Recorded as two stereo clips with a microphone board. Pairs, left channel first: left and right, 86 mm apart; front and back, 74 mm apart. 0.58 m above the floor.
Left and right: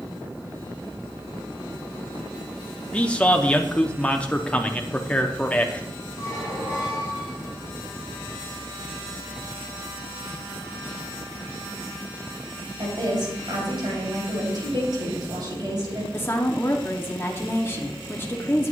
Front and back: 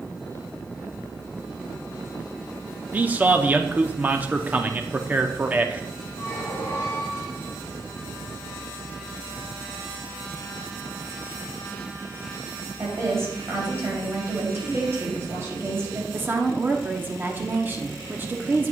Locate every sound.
2.9 s a man speaking: 145° left, 0.6 m
6.2 s a squeak: 55° right, 3.5 m
12.8 s a woman speaking: 125° right, 3 m
16.1 s a woman speaking: 135° left, 0.7 m